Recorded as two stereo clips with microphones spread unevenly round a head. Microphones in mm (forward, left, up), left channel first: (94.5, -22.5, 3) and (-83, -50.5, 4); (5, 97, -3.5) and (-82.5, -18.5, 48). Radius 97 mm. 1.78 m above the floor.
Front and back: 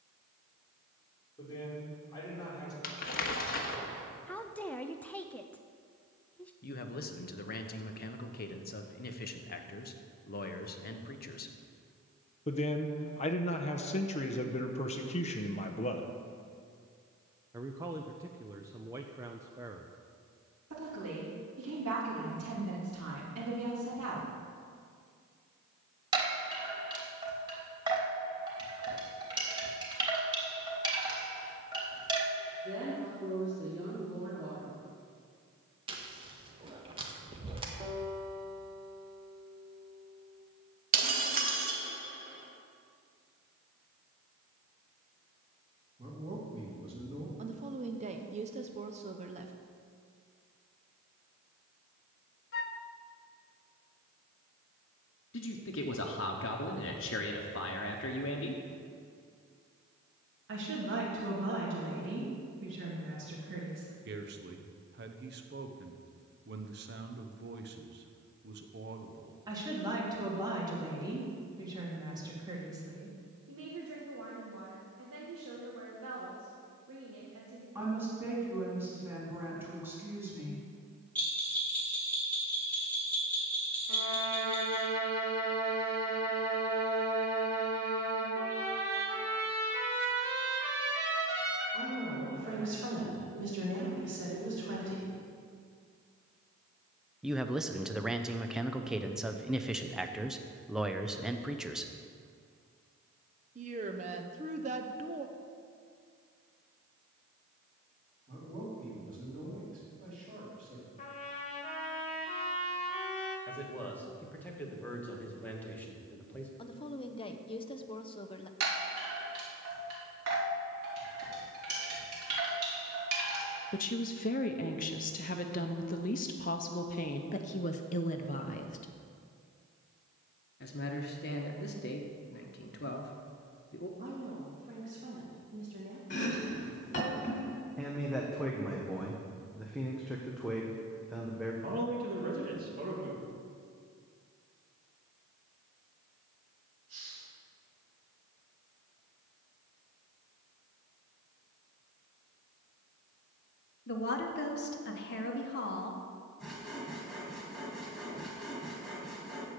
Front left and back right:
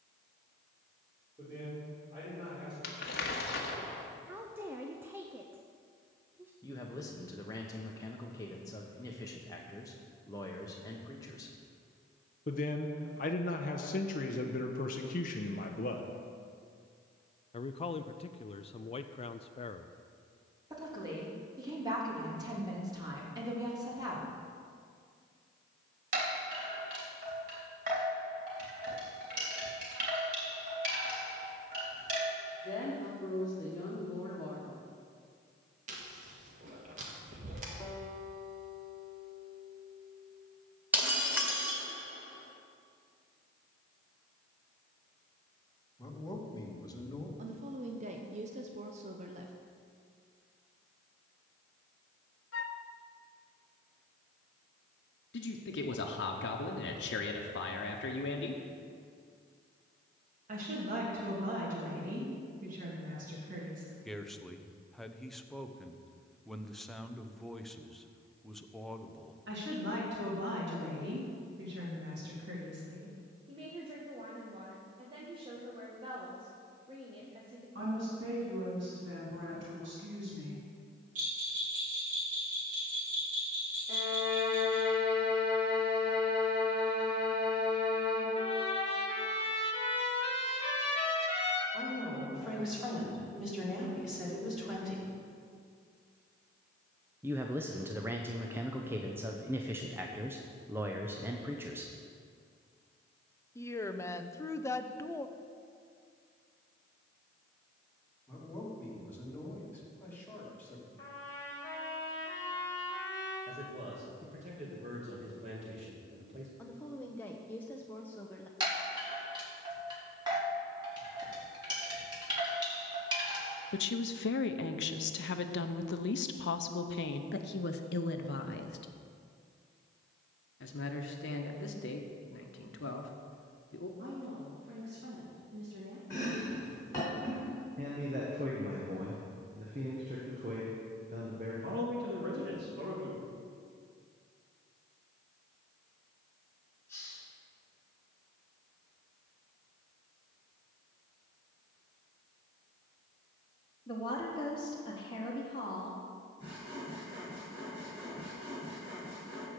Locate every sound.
1.4 s a man speaking: 60° right, 4.5 m
2.8 s crumpling: 5° left, 1.3 m
4.3 s a woman speaking: 70° right, 0.5 m
6.6 s a man speaking: 30° right, 1.0 m
12.5 s a man speaking: 10° left, 0.8 m
17.5 s a man speaking: 115° left, 0.5 m
20.7 s a woman speaking: 170° left, 3 m
26.1 s a chime: 105° right, 3.5 m
32.6 s a woman speaking: 115° left, 2 m
35.9 s chewing: 110° right, 1.5 m
37.8 s a guitar: 165° right, 1.2 m
40.9 s breaking glass: 175° right, 1.9 m
46.0 s a man speaking: 125° left, 2.0 m
47.4 s a woman speaking: 125° right, 0.8 m
52.5 s a flute: 25° left, 0.6 m
55.3 s a man speaking: 40° left, 1.0 m
60.5 s a woman speaking: 155° right, 2.5 m
64.0 s a man speaking: 145° left, 1.0 m
69.5 s a woman speaking: 100° right, 3 m
73.5 s a woman speaking: 175° right, 1.6 m
77.8 s a woman speaking: 95° right, 4.5 m
81.2 s a bell: 75° right, 4.5 m
83.9 s a violin: 175° left, 4 m
88.3 s a trumpet: 115° left, 4 m
91.7 s a woman speaking: 150° left, 4.5 m
97.2 s a man speaking: 85° right, 0.7 m
103.5 s a woman speaking: 135° left, 0.8 m
108.3 s a man speaking: 130° left, 3.5 m
111.0 s a trumpet: 35° right, 2 m
113.5 s a man speaking: 75° right, 2 m
116.6 s a woman speaking: 45° right, 0.8 m
118.6 s a chime: 175° left, 4 m
123.7 s a woman speaking: 60° left, 0.8 m
127.3 s a woman speaking: 40° left, 0.8 m
130.6 s a man speaking: 40° left, 1.1 m
134.0 s a woman speaking: 120° right, 2.5 m
136.1 s chopping: 35° right, 3.5 m
137.8 s a man speaking: 80° right, 1.2 m
141.6 s a man speaking: 130° right, 2.5 m
146.9 s a hiss: 135° left, 3.5 m
153.9 s a woman speaking: 20° right, 1.5 m
156.4 s sawing: 80° right, 4 m